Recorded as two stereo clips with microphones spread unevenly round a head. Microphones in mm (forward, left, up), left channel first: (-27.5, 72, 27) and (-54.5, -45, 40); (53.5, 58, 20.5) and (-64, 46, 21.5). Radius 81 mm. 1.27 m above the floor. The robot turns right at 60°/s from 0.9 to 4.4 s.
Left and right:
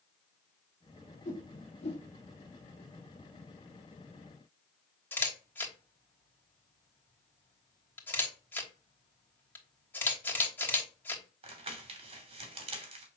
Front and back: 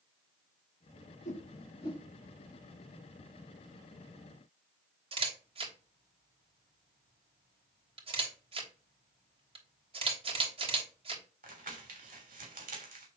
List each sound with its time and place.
1.2 s a whoosh: 5° left, 3.5 m; by 2.1 s 50° left, 3.5 m
5.1 s a camera shutter: 150° left, 3 m
11.4 s crumpling: 140° right, 3 m